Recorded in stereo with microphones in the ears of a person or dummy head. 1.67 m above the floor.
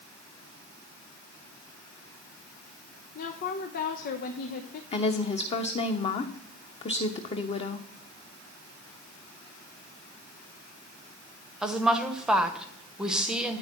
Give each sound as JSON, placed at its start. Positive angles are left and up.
{"t": 3.1, "sound": "a woman speaking", "side_deg": 55, "distance_m": 1.1}
{"t": 4.9, "sound": "a woman speaking", "side_deg": 35, "distance_m": 1.2}
{"t": 11.6, "sound": "a woman speaking", "side_deg": 0, "distance_m": 0.9}